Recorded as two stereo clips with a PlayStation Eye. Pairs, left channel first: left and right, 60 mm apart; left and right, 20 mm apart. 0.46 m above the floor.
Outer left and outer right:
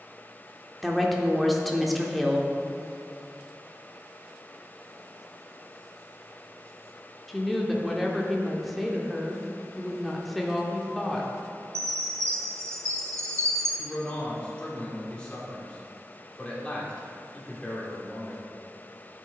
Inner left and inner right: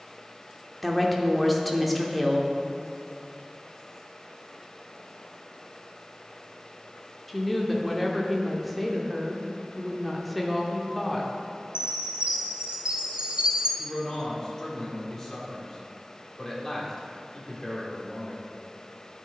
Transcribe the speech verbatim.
Direct yours to Mister Hill. She knew that whatever he might say to her, he would not say all he thought. He rode on, struggling with his sufferings, but at last he could bear it no longer.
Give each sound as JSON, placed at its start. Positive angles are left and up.
{"t": 0.8, "sound": "a woman speaking", "side_deg": 0, "distance_m": 0.7}
{"t": 7.3, "sound": "a woman speaking", "side_deg": 0, "distance_m": 0.7}
{"t": 11.8, "sound": "a chime", "side_deg": -55, "distance_m": 1.1}
{"t": 13.8, "sound": "a man speaking", "side_deg": 20, "distance_m": 1.1}